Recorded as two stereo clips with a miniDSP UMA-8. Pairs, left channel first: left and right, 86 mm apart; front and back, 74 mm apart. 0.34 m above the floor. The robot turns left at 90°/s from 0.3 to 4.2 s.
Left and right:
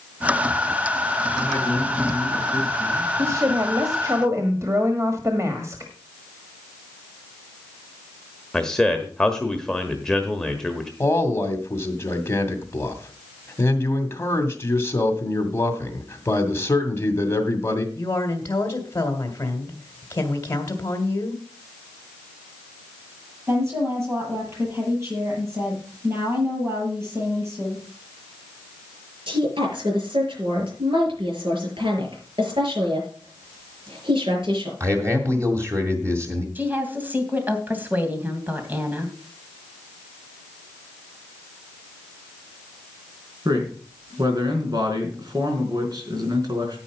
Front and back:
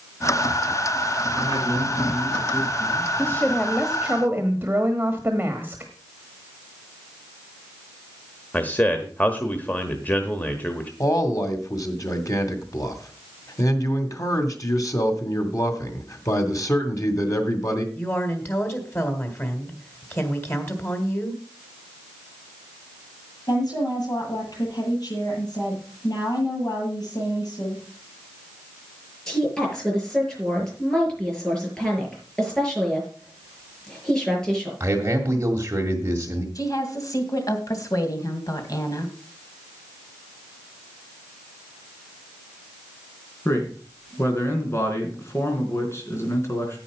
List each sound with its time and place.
1.4 s a man speaking: 170° left, 3.5 m; by 3.1 s 15° left, 3.5 m
3.2 s a woman speaking: 40° right, 1.3 m; by 5.9 s 130° right, 1.3 m
8.5 s a man speaking: 15° left, 1.2 m
11.0 s a man speaking: 30° left, 2 m
17.9 s a woman speaking: 40° left, 2 m
23.5 s a woman speaking: 35° right, 8.5 m
29.3 s a woman speaking: 80° right, 6.5 m
34.8 s a man speaking: 135° right, 2 m
36.5 s a woman speaking: 25° right, 2.5 m
43.5 s a man speaking: 55° right, 4.5 m